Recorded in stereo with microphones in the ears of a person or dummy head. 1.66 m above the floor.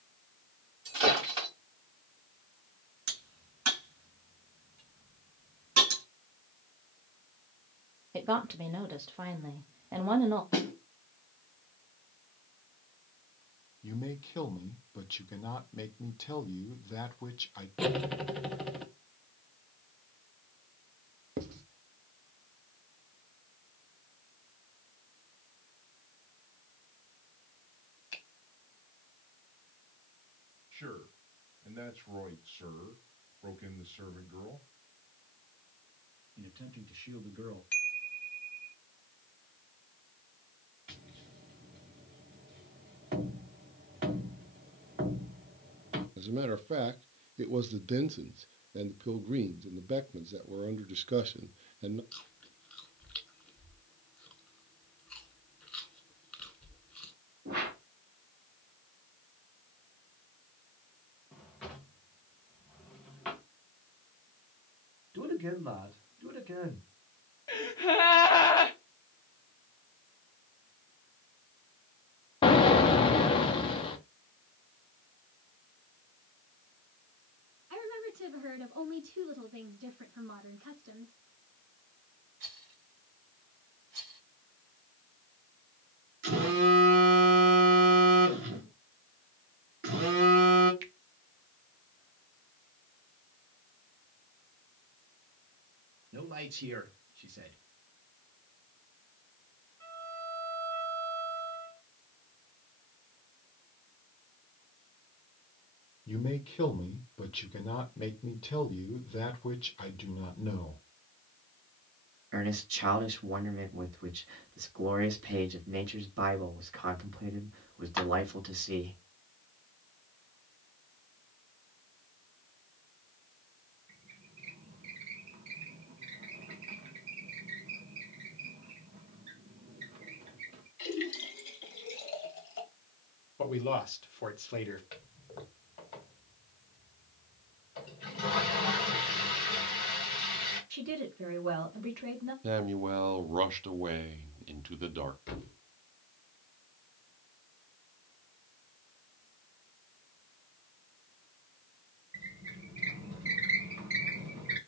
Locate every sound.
0.8 s breaking glass: 25° right (ahead or behind), 2 m
3.1 s a crack: 70° right (ahead or behind), 2.5 m
8.1 s a woman speaking: 15° right (ahead or behind), 0.5 m
10.5 s a snare drum: 15° left (ahead or behind), 1.2 m
13.8 s a man speaking: 20° left (ahead or behind), 0.8 m
17.8 s cutlery clinking: centre (ahead or behind), 0.8 m
21.4 s writing: 50° right (ahead or behind), 0.7 m
28.1 s a finger snap: 75° left (ahead or behind), 1.7 m
30.7 s a man speaking: 30° right (ahead or behind), 2.5 m
36.4 s a man speaking: 25° right (ahead or behind), 2.5 m
37.7 s a chime: 10° left (ahead or behind), 0.9 m
40.9 s tapping: 40° right (ahead or behind), 2.5 m
46.2 s a man speaking: 35° right (ahead or behind), 0.5 m
52.1 s chewing: 10° left (ahead or behind), 1.9 m
57.5 s a whoosh: 50° right (ahead or behind), 1.9 m
61.3 s a drawer: centre (ahead or behind), 0.8 m
65.1 s a man speaking: 30° right (ahead or behind), 2.5 m
67.5 s a gasp: 20° left (ahead or behind), 0.8 m
72.4 s an explosion: 25° left (ahead or behind), 0.7 m
77.7 s a woman speaking: 75° right (ahead or behind), 1.9 m
82.4 s a rattle: 65° right (ahead or behind), 2.5 m
86.2 s a phone buzzing: 55° right (ahead or behind), 1.4 m
90.8 s a finger snap: 70° right (ahead or behind), 0.6 m
96.1 s a man speaking: 55° right (ahead or behind), 1.2 m
99.8 s a violin: 60° right (ahead or behind), 2 m
106.1 s a man speaking: 20° left (ahead or behind), 1.0 m
112.3 s a man speaking: 70° right (ahead or behind), 1.8 m
118.0 s a clap: 10° left (ahead or behind), 1.6 m
123.9 s a squeak: 25° right (ahead or behind), 0.7 m
130.8 s a splash: 65° left (ahead or behind), 1.5 m
133.4 s a man speaking: 70° left (ahead or behind), 1.3 m
134.9 s a toilet flushing: 35° left (ahead or behind), 1.6 m
140.7 s a woman speaking: 55° right (ahead or behind), 1.5 m
142.4 s a man speaking: 45° right (ahead or behind), 0.6 m
145.3 s a thud: 55° left (ahead or behind), 1.7 m
152.1 s a squeak: 25° right (ahead or behind), 3 m